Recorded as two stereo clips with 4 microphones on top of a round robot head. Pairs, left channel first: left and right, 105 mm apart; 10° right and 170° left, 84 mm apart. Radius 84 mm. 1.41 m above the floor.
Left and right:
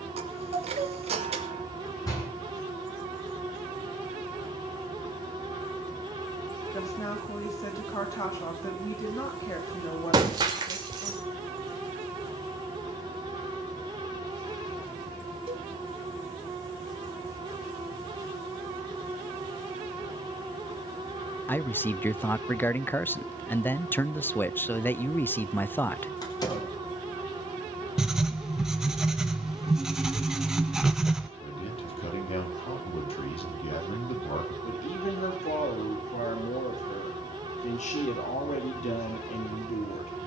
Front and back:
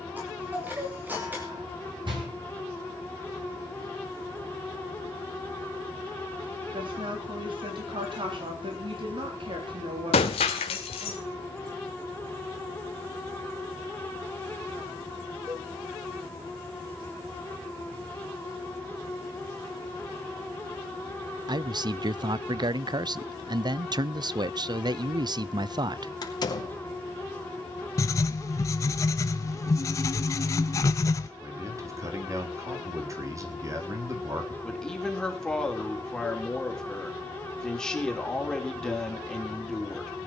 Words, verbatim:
Just now Cody said to Kartashov that we did not care to know what it was. I received your thought regarding Carson, and then turned the switch so that you received my thought. Cutting down cottonwood trees and gathering the bark. But even her father required more of her than she had already done and endured.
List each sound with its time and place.
0.2 s a chime: 115° right, 2.5 m
2.0 s a door slam: 145° left, 10 m
6.7 s a woman speaking: 150° left, 3.5 m
10.1 s breaking glass: 25° right, 1.8 m
15.5 s a cowbell: 125° right, 2.5 m
21.5 s a man speaking: 160° left, 0.6 m
26.2 s a door slam: 30° left, 3 m
28.0 s writing: 5° right, 0.5 m
31.4 s a man speaking: 120° left, 4 m
34.6 s a man speaking: 75° left, 3.5 m